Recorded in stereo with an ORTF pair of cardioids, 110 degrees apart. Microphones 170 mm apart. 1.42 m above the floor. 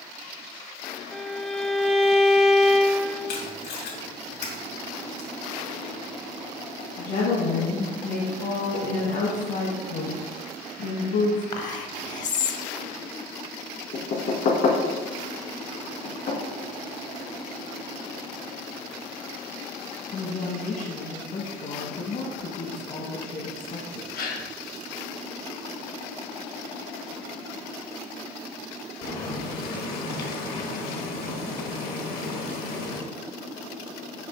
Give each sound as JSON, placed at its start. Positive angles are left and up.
{"t": 1.1, "sound": "a violin", "azimuth_deg": 0, "distance_m": 0.6}
{"t": 3.3, "sound": "tape being pulled", "azimuth_deg": 70, "distance_m": 2.0}
{"t": 7.0, "sound": "a woman speaking", "azimuth_deg": 65, "distance_m": 2.0}
{"t": 11.5, "sound": "whispering", "azimuth_deg": 50, "distance_m": 1.0}
{"t": 13.9, "sound": "knocking", "azimuth_deg": 60, "distance_m": 1.8}
{"t": 20.1, "sound": "a woman speaking", "azimuth_deg": 45, "distance_m": 1.2}
{"t": 24.1, "sound": "a gasp", "azimuth_deg": 60, "distance_m": 1.0}
{"t": 29.0, "sound": "boiling", "azimuth_deg": 70, "distance_m": 1.5}